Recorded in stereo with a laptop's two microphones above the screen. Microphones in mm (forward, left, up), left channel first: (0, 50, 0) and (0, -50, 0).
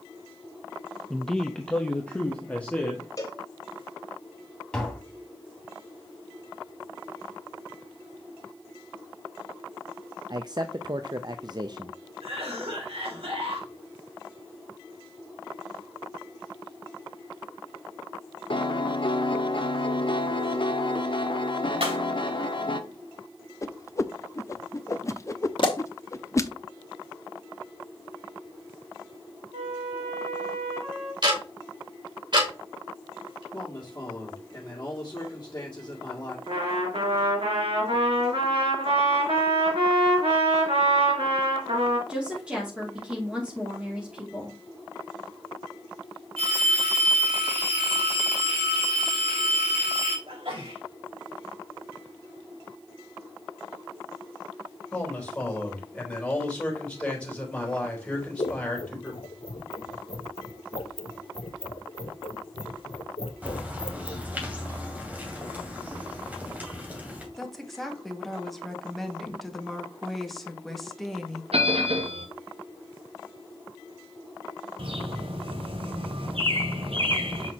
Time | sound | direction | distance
1.1 | a man speaking | centre (ahead or behind) | 0.5 m
3.2 | a cowbell | 35° left (ahead or behind) | 1.6 m
4.7 | tapping | 10° left (ahead or behind) | 2.5 m
10.3 | a man speaking | 45° right (ahead or behind) | 0.5 m
12.2 | a cough | 70° right (ahead or behind) | 3.5 m
18.5 | a piano | 55° left (ahead or behind) | 0.7 m
21.8 | breaking glass | 65° right (ahead or behind) | 4.5 m
23.6 | a whoosh | 30° left (ahead or behind) | 0.6 m
25.6 | a pop | 55° left (ahead or behind) | 1.1 m
29.5 | a flute | 80° right | 4 m
31.2 | ticking | 50° right (ahead or behind) | 3 m
33.5 | a man speaking | 25° left (ahead or behind) | 2.5 m
36.5 | a trumpet | 65° right (ahead or behind) | 2.5 m
42.1 | a woman speaking | 10° right (ahead or behind) | 2.5 m
46.4 | a phone ringing | 75° right (ahead or behind) | 2.5 m
50.3 | a sneeze | 65° right (ahead or behind) | 5 m
54.9 | a man speaking | 10° left (ahead or behind) | 4 m
58.1 | scissors | 60° left (ahead or behind) | 0.8 m
63.4 | a bird | 15° right (ahead or behind) | 2.5 m
67.4 | a woman speaking | centre (ahead or behind) | 1.7 m
71.5 | a bell | 75° right (ahead or behind) | 0.9 m
74.8 | a bird | 65° right (ahead or behind) | 1.4 m